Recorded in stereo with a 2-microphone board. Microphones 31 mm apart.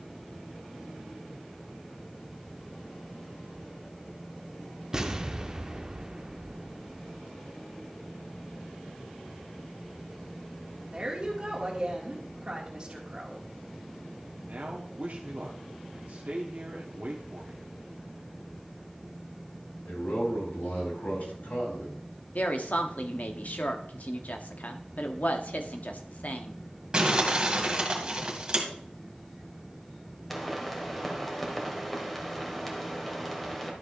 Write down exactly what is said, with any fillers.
There you go again, cried Mister Crow. Now, wish me luck. Stay here and wait for me. A railroad line across the continent. Very softly, you may be sure, continued Jessica, but it was hissing just the same.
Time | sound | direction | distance
4.9 | an explosion | 20° right (ahead or behind) | 0.7 m
10.9 | a woman speaking | 35° right (ahead or behind) | 2 m
14.3 | a man speaking | 55° right (ahead or behind) | 1.1 m
19.9 | a man speaking | 65° left (ahead or behind) | 5.5 m
22.3 | a woman speaking | 55° left (ahead or behind) | 1.1 m
26.9 | crumpling | 30° right (ahead or behind) | 1.9 m
30.3 | a pop | 5° left (ahead or behind) | 1.6 m